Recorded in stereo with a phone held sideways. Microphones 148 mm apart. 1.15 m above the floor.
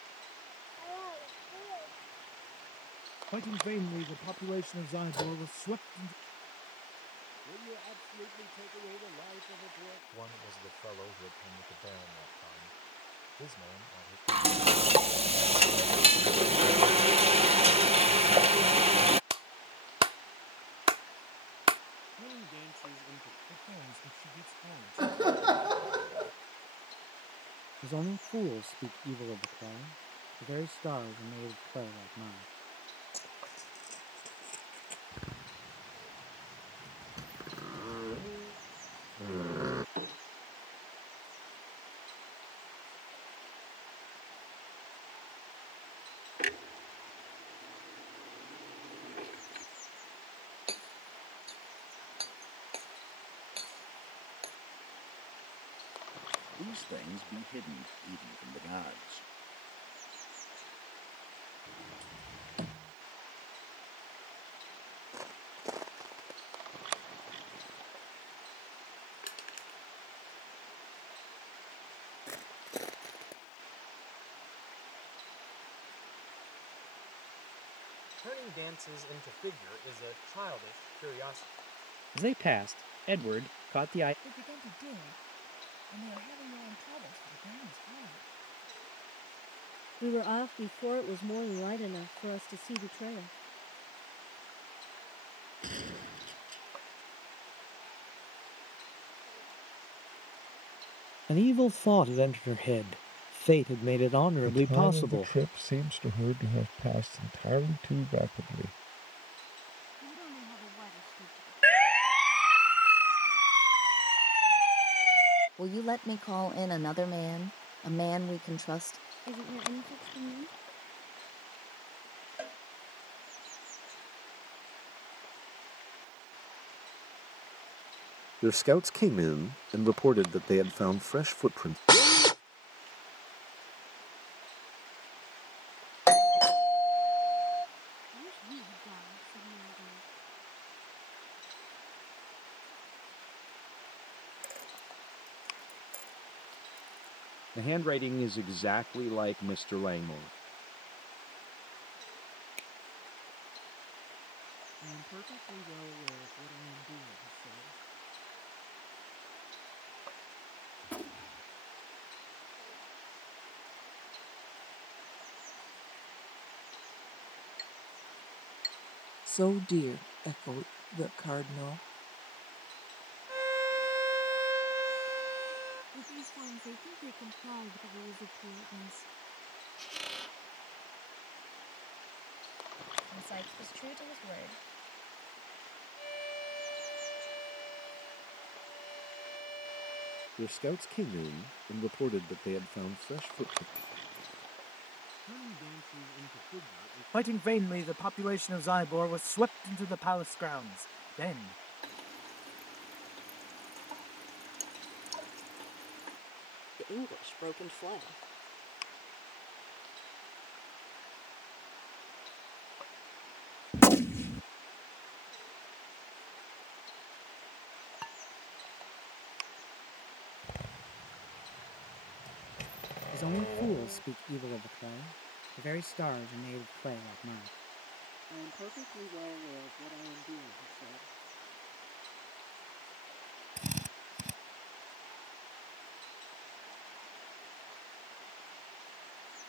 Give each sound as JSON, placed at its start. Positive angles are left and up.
{"t": 0.8, "sound": "a child speaking", "side_deg": 5}
{"t": 3.3, "sound": "a man speaking", "side_deg": 60}
{"t": 5.1, "sound": "a microwave", "side_deg": 35}
{"t": 7.5, "sound": "a man speaking", "side_deg": -50}
{"t": 10.1, "sound": "a man speaking", "side_deg": 30}
{"t": 14.3, "sound": "frying", "side_deg": -45}
{"t": 19.3, "sound": "a clap", "side_deg": -40}
{"t": 22.2, "sound": "a man speaking", "side_deg": -45}
{"t": 23.5, "sound": "a man speaking", "side_deg": -85}
{"t": 25.0, "sound": "laughter", "side_deg": -30}
{"t": 27.8, "sound": "a man speaking", "side_deg": -35}
{"t": 33.1, "sound": "running footsteps", "side_deg": 45}
{"t": 35.1, "sound": "a door slam", "side_deg": -25}
{"t": 40.0, "sound": "a piano", "side_deg": -65}
{"t": 46.4, "sound": "a clunk", "side_deg": -85}
{"t": 50.7, "sound": "hammering", "side_deg": -40}
{"t": 56.6, "sound": "a man speaking", "side_deg": -70}
{"t": 61.7, "sound": "a sliding door", "side_deg": -70}
{"t": 65.1, "sound": "footsteps", "side_deg": -20}
{"t": 69.2, "sound": "crushing", "side_deg": 75}
{"t": 72.3, "sound": "footsteps", "side_deg": 20}
{"t": 78.2, "sound": "a man speaking", "side_deg": -20}
{"t": 82.2, "sound": "a man speaking", "side_deg": -70}
{"t": 84.2, "sound": "a woman speaking", "side_deg": -75}
{"t": 90.0, "sound": "a woman speaking", "side_deg": 55}
{"t": 95.6, "sound": "a gunshot", "side_deg": -65}
{"t": 101.3, "sound": "a man speaking", "side_deg": 50}
{"t": 104.5, "sound": "a man speaking", "side_deg": -65}
{"t": 110.0, "sound": "a woman speaking", "side_deg": 5}
{"t": 111.6, "sound": "a siren", "side_deg": 10}
{"t": 115.6, "sound": "a woman speaking", "side_deg": 25}
{"t": 119.3, "sound": "a woman speaking", "side_deg": -85}
{"t": 122.4, "sound": "a cowbell", "side_deg": -10}
{"t": 128.4, "sound": "a man speaking", "side_deg": -20}
{"t": 131.9, "sound": "a drill", "side_deg": 30}
{"t": 136.1, "sound": "a doorbell", "side_deg": 15}
{"t": 138.1, "sound": "a woman speaking", "side_deg": -30}
{"t": 144.4, "sound": "a dropped coin", "side_deg": -75}
{"t": 147.6, "sound": "a man speaking", "side_deg": 35}
{"t": 152.6, "sound": "a finger snap", "side_deg": -50}
{"t": 154.8, "sound": "a woman speaking", "side_deg": -10}
{"t": 160.8, "sound": "a gunshot", "side_deg": 10}
{"t": 167.6, "sound": "a clink", "side_deg": 70}
{"t": 169.3, "sound": "a woman speaking", "side_deg": 35}
{"t": 173.3, "sound": "a violin", "side_deg": -20}
{"t": 175.9, "sound": "a woman speaking", "side_deg": -45}
{"t": 179.8, "sound": "a squeak", "side_deg": 0}
{"t": 183.1, "sound": "a woman speaking", "side_deg": 80}
{"t": 186.0, "sound": "a violin", "side_deg": 80}
{"t": 190.4, "sound": "a man speaking", "side_deg": 65}
{"t": 193.8, "sound": "a chime", "side_deg": 30}
{"t": 195.3, "sound": "a man speaking", "side_deg": -15}
{"t": 197.1, "sound": "a man speaking", "side_deg": 15}
{"t": 201.8, "sound": "a running tap", "side_deg": -45}
{"t": 206.8, "sound": "a woman speaking", "side_deg": 60}
{"t": 213.7, "sound": "a gunshot", "side_deg": 15}
{"t": 218.0, "sound": "dishes clattering", "side_deg": -10}
{"t": 220.4, "sound": "a door slam", "side_deg": 65}
{"t": 223.1, "sound": "a man speaking", "side_deg": 80}
{"t": 228.3, "sound": "a woman speaking", "side_deg": -35}
{"t": 233.6, "sound": "a drill", "side_deg": -55}